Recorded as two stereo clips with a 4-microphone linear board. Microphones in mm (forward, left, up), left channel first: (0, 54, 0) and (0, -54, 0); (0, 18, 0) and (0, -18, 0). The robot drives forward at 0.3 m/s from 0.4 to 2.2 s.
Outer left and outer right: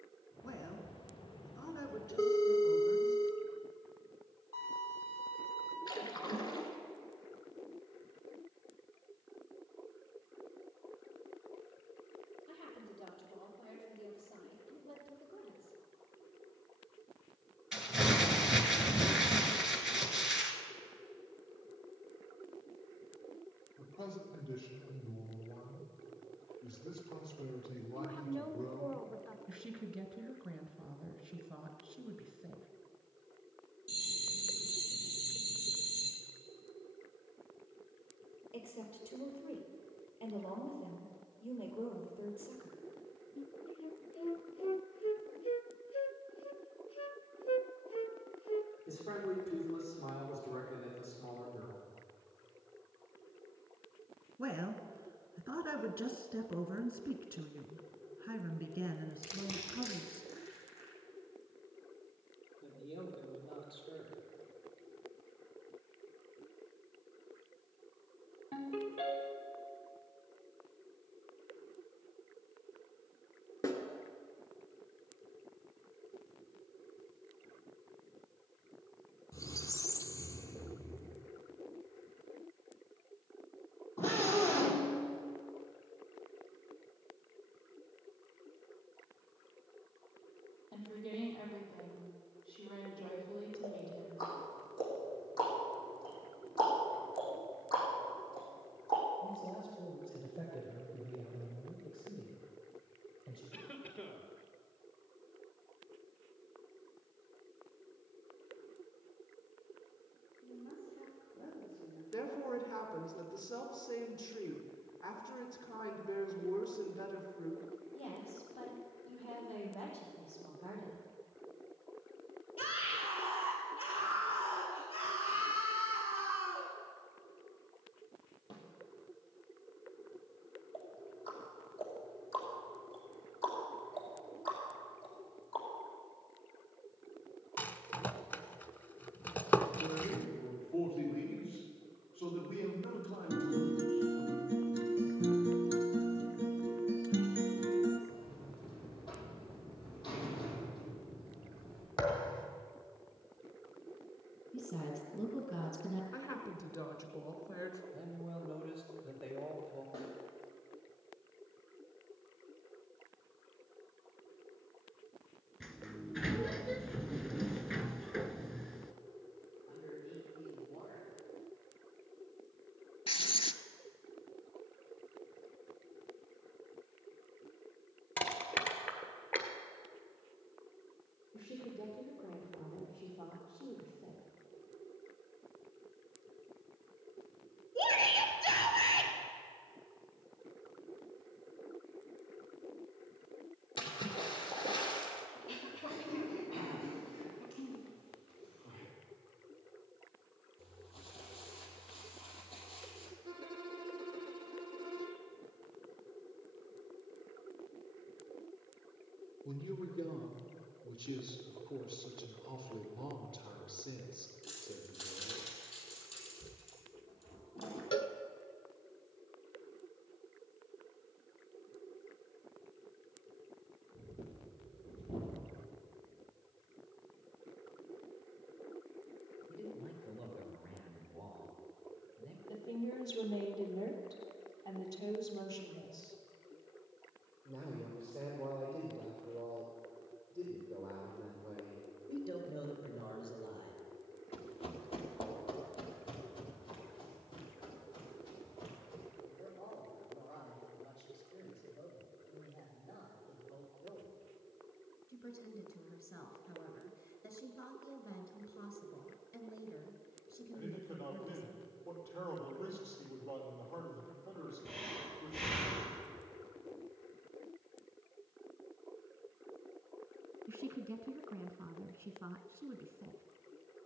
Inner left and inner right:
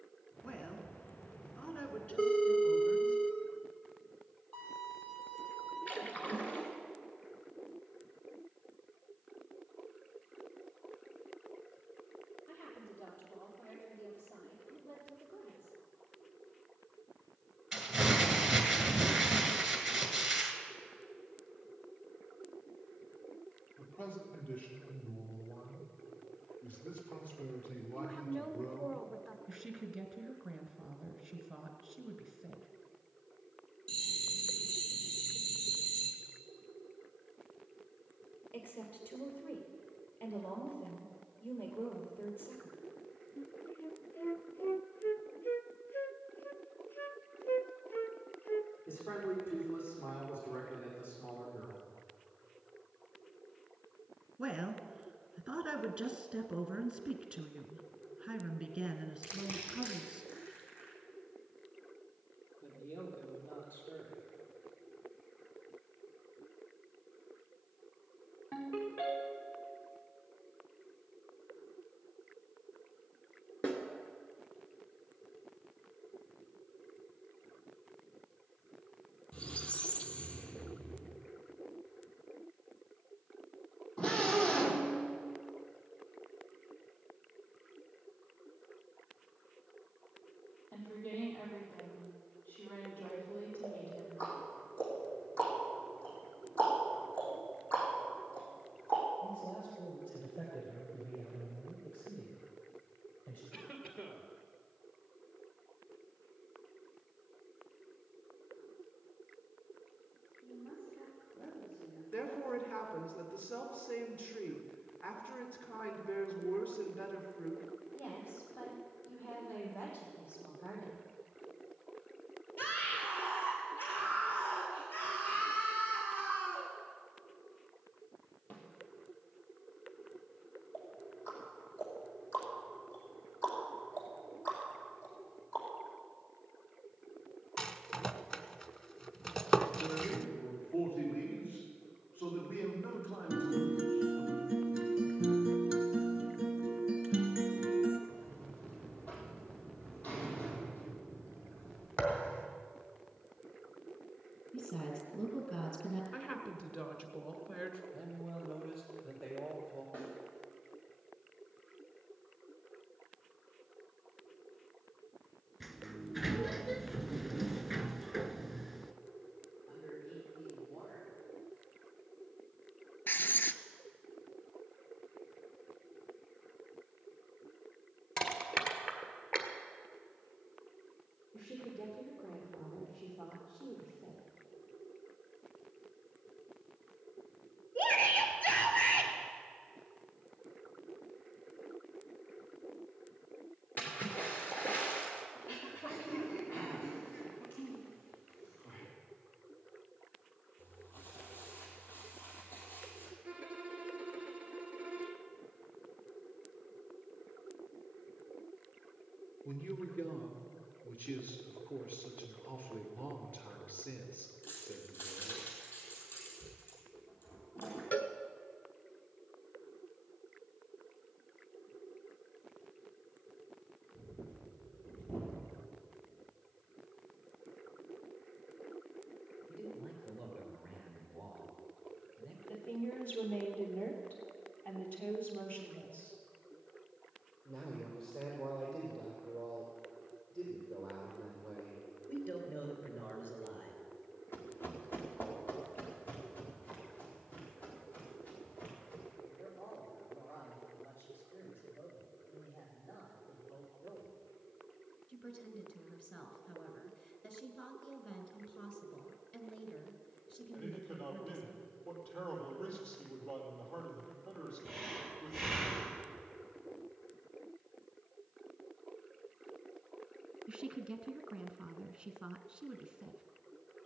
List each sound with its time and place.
0.4 s a woman speaking: 35° left (ahead or behind), 1.6 m; by 3.2 s 30° left (ahead or behind), 1.7 m
2.2 s a phone ringing: 30° left (ahead or behind), 1.3 m
4.5 s a violin: 30° left (ahead or behind), 4 m
5.9 s a splash: 40° left (ahead or behind), 1.9 m
12.5 s a woman speaking: 60° left (ahead or behind), 5 m
17.7 s crumpling: 5° right (ahead or behind), 2 m
23.8 s a man speaking: 40° left (ahead or behind), 4 m
27.9 s a woman speaking: 15° left (ahead or behind), 1.0 m
29.5 s a woman speaking: 5° right (ahead or behind), 1.7 m
33.9 s a bell: 40° left (ahead or behind), 3 m
38.5 s a woman speaking: 60° left (ahead or behind), 2.5 m
43.4 s a flute: 75° left (ahead or behind), 0.5 m
48.9 s a man speaking: 80° left, 6.5 m
54.4 s a woman speaking: 20° right (ahead or behind), 1.6 m
59.2 s crushing: 80° left, 4.5 m
62.6 s a man speaking: 55° left (ahead or behind), 4 m
68.5 s a ringtone: 85° left, 4.5 m
73.6 s a snare drum: 30° left (ahead or behind), 1.9 m
79.3 s a squeak: 30° left (ahead or behind), 0.6 m
84.0 s a scream: 20° left (ahead or behind), 4.5 m
90.7 s a woman speaking: 50° left (ahead or behind), 5 m
93.6 s ticking: 45° left (ahead or behind), 7 m
99.2 s a man speaking: 60° left (ahead or behind), 3.5 m
103.5 s a cough: 15° left (ahead or behind), 2.5 m
110.4 s a woman speaking: 55° left (ahead or behind), 7 m
112.1 s a woman speaking: 40° left (ahead or behind), 2.5 m
117.9 s a woman speaking: 75° left (ahead or behind), 5 m
122.6 s a scream: 65° left (ahead or behind), 2.5 m
128.5 s a snare drum: 45° left (ahead or behind), 3.5 m
130.7 s ticking: 65° left (ahead or behind), 5 m
137.6 s a rattle: 20° left (ahead or behind), 0.5 m
139.8 s a man speaking: 65° left (ahead or behind), 6.5 m
143.3 s a guitar: 20° right (ahead or behind), 2 m
148.1 s a buzzer: 50° left (ahead or behind), 5 m
152.0 s a thud: 50° left (ahead or behind), 1.8 m
154.5 s a woman speaking: 35° left (ahead or behind), 3.5 m
156.1 s a woman speaking: 30° left (ahead or behind), 1.8 m
157.9 s a man speaking: 15° left (ahead or behind), 3.5 m
159.9 s a snare drum: 40° left (ahead or behind), 7.5 m
165.6 s a sliding door: 5° left (ahead or behind), 1.0 m
169.7 s a man speaking: 40° left (ahead or behind), 6.5 m
173.1 s writing: 65° left (ahead or behind), 0.5 m
178.2 s crushing: 15° left (ahead or behind), 1.7 m
181.3 s a woman speaking: 25° left (ahead or behind), 3 m
187.8 s a shout: 35° left (ahead or behind), 2.5 m
193.8 s a splash: 55° left (ahead or behind), 3 m
195.3 s throat clearing: 70° left (ahead or behind), 5.5 m
200.6 s crumpling: 65° left (ahead or behind), 2.5 m
203.2 s a violin: 40° right (ahead or behind), 1.6 m
209.4 s a man speaking: 55° left (ahead or behind), 2.5 m
214.4 s keys jangling: 70° left (ahead or behind), 3.5 m
217.9 s a cowbell: 50° left (ahead or behind), 0.9 m
223.9 s breathing: 55° left (ahead or behind), 3.5 m
229.5 s a man speaking: 15° left (ahead or behind), 3 m
232.5 s a woman speaking: 40° left (ahead or behind), 3 m
237.4 s a man speaking: 15° left (ahead or behind), 4 m
242.1 s a man speaking: 55° left (ahead or behind), 3 m
244.3 s running footsteps: 70° left (ahead or behind), 2 m; by 249.1 s 40° left (ahead or behind), 7.5 m
249.2 s a man speaking: 70° left (ahead or behind), 6 m
255.1 s a woman speaking: 35° left (ahead or behind), 2 m
260.5 s a man speaking: 25° left (ahead or behind), 4 m
264.6 s breathing: 5° left (ahead or behind), 3.5 m
270.5 s a woman speaking: 20° right (ahead or behind), 1.1 m